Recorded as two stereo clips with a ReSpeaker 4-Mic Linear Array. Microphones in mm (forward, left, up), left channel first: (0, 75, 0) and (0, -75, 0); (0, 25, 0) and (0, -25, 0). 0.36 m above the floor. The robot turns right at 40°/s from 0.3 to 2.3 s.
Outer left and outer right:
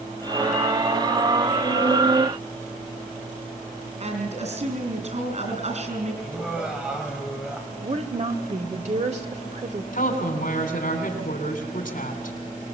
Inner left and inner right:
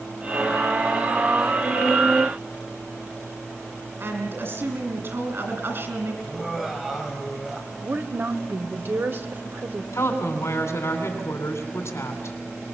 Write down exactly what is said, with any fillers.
And assuming the tone of an usher would it not be the dearest of privy telephone wires at our headquarters were tapped.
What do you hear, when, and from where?
4.0 s a woman speaking: 50° right (ahead or behind), 3.5 m
6.2 s laughter: 5° right (ahead or behind), 2 m
7.8 s a woman speaking: 50° right (ahead or behind), 1.3 m
9.9 s a woman speaking: 70° left (ahead or behind), 3 m